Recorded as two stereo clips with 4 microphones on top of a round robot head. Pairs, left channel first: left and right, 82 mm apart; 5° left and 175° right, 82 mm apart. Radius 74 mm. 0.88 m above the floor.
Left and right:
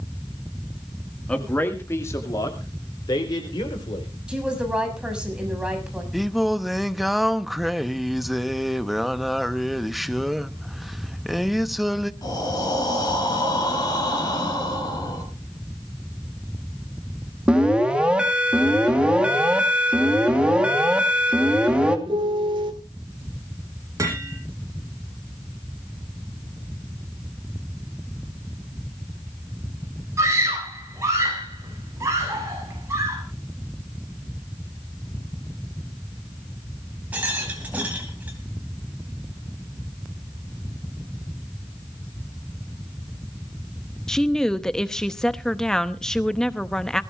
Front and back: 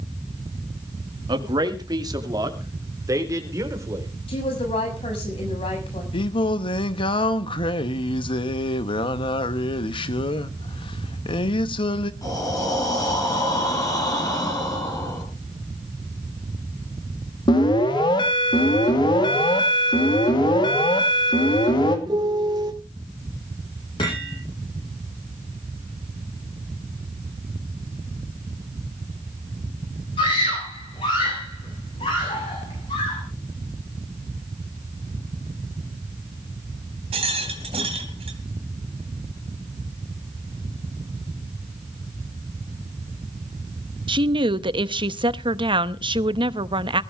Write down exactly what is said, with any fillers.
A great piece of luck. They did beautifully. She was the right person in the right place. People think I'm crazy, but I'm not really sure. And it's a li- She knew that if she set her down, she would never run after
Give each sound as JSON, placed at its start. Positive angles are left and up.
{"t": 1.3, "sound": "a man speaking", "azimuth_deg": 170, "distance_m": 1.6}
{"t": 4.3, "sound": "a woman speaking", "azimuth_deg": -10, "distance_m": 7.0}
{"t": 6.1, "sound": "singing", "azimuth_deg": 0, "distance_m": 0.9}
{"t": 12.2, "sound": "breathing", "azimuth_deg": 50, "distance_m": 10.0}
{"t": 17.5, "sound": "an alarm", "azimuth_deg": -15, "distance_m": 2.5}
{"t": 22.1, "sound": "a piano", "azimuth_deg": -125, "distance_m": 2.5}
{"t": 24.0, "sound": "hammering", "azimuth_deg": -40, "distance_m": 8.5}
{"t": 30.2, "sound": "a scream", "azimuth_deg": -35, "distance_m": 8.0}
{"t": 37.1, "sound": "a rattle", "azimuth_deg": -165, "distance_m": 2.5}
{"t": 44.1, "sound": "a woman speaking", "azimuth_deg": 175, "distance_m": 0.9}